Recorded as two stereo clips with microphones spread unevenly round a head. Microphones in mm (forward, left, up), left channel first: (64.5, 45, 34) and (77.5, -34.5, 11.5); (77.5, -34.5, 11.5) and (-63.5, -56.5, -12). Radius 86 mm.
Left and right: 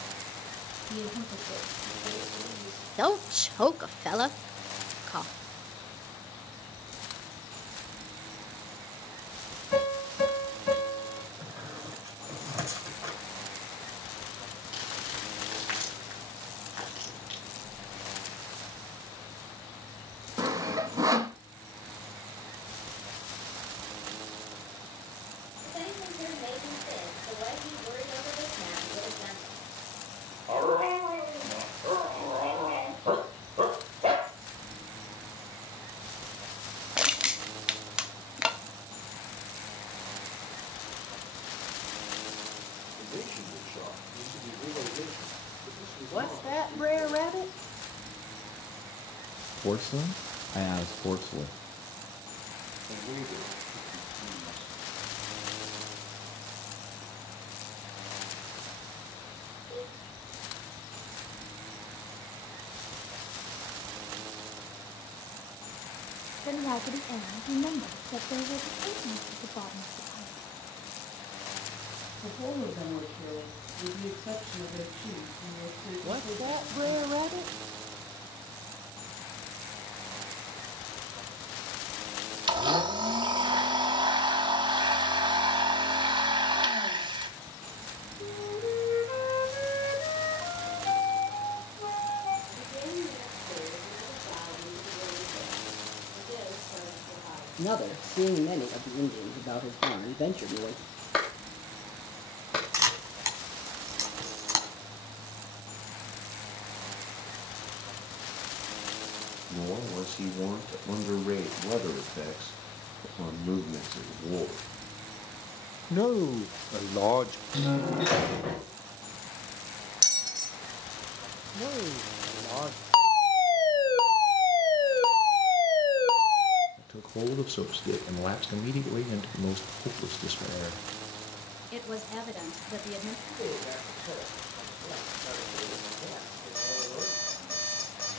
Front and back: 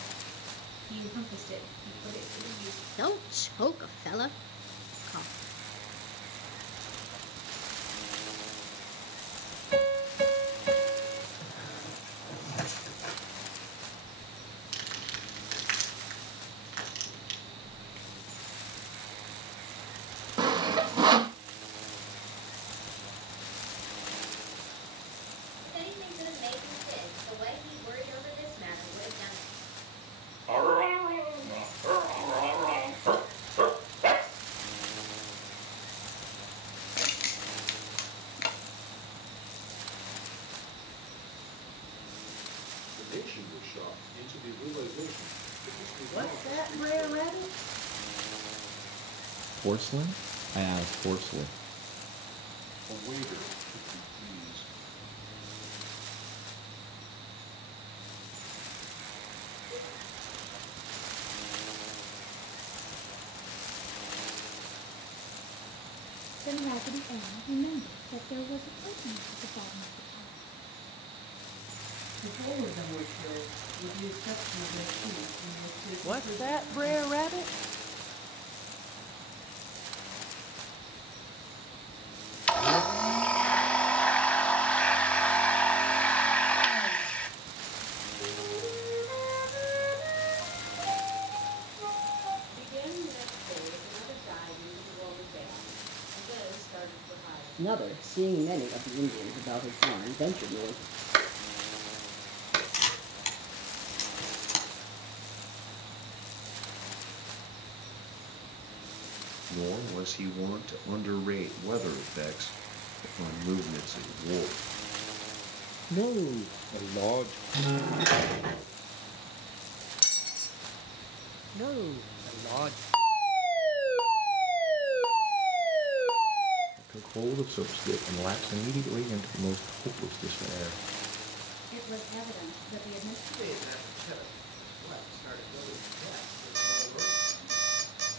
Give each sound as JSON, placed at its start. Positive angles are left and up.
{"t": 0.9, "sound": "a woman speaking", "azimuth_deg": 170, "distance_m": 7.0}
{"t": 3.0, "sound": "a woman speaking", "azimuth_deg": 0, "distance_m": 0.5}
{"t": 9.7, "sound": "a piano", "azimuth_deg": -170, "distance_m": 9.5}
{"t": 11.4, "sound": "a squeak", "azimuth_deg": -25, "distance_m": 6.0}
{"t": 14.7, "sound": "crumpling", "azimuth_deg": -165, "distance_m": 5.0}
{"t": 20.4, "sound": "sawing", "azimuth_deg": -120, "distance_m": 0.5}
{"t": 25.6, "sound": "a woman speaking", "azimuth_deg": 180, "distance_m": 7.0}
{"t": 30.5, "sound": "a dog barking", "azimuth_deg": -135, "distance_m": 2.5}
{"t": 37.0, "sound": "crushing", "azimuth_deg": -5, "distance_m": 1.3}
{"t": 43.0, "sound": "a man speaking", "azimuth_deg": 160, "distance_m": 9.0}
{"t": 46.1, "sound": "a woman speaking", "azimuth_deg": 35, "distance_m": 2.5}
{"t": 49.6, "sound": "a man speaking", "azimuth_deg": 165, "distance_m": 0.6}
{"t": 52.9, "sound": "a man speaking", "azimuth_deg": -115, "distance_m": 3.0}
{"t": 59.7, "sound": "a cowbell", "azimuth_deg": 170, "distance_m": 9.5}
{"t": 66.5, "sound": "a woman speaking", "azimuth_deg": 55, "distance_m": 1.8}
{"t": 72.2, "sound": "a woman speaking", "azimuth_deg": -175, "distance_m": 6.5}
{"t": 76.0, "sound": "a woman speaking", "azimuth_deg": -75, "distance_m": 0.8}
{"t": 82.5, "sound": "a blender", "azimuth_deg": -60, "distance_m": 1.1}
{"t": 88.2, "sound": "a flute", "azimuth_deg": 110, "distance_m": 2.5}
{"t": 92.5, "sound": "a woman speaking", "azimuth_deg": 155, "distance_m": 4.5}
{"t": 97.6, "sound": "a man speaking", "azimuth_deg": 140, "distance_m": 0.9}
{"t": 99.8, "sound": "a clap", "azimuth_deg": -175, "distance_m": 2.5}
{"t": 102.7, "sound": "a camera shutter", "azimuth_deg": -25, "distance_m": 3.5}
{"t": 109.5, "sound": "a man speaking", "azimuth_deg": -175, "distance_m": 2.0}
{"t": 115.9, "sound": "a man speaking", "azimuth_deg": 55, "distance_m": 0.8}
{"t": 117.5, "sound": "a door slam", "azimuth_deg": -175, "distance_m": 5.5}
{"t": 120.0, "sound": "a bell", "azimuth_deg": -45, "distance_m": 1.9}
{"t": 121.5, "sound": "a man speaking", "azimuth_deg": -160, "distance_m": 0.7}
{"t": 122.9, "sound": "a fire alarm", "azimuth_deg": 100, "distance_m": 0.8}
{"t": 126.8, "sound": "a man speaking", "azimuth_deg": 110, "distance_m": 1.3}
{"t": 131.7, "sound": "a woman speaking", "azimuth_deg": 5, "distance_m": 2.5}
{"t": 133.3, "sound": "a man speaking", "azimuth_deg": 170, "distance_m": 5.0}
{"t": 136.6, "sound": "an alarm clock", "azimuth_deg": 175, "distance_m": 4.0}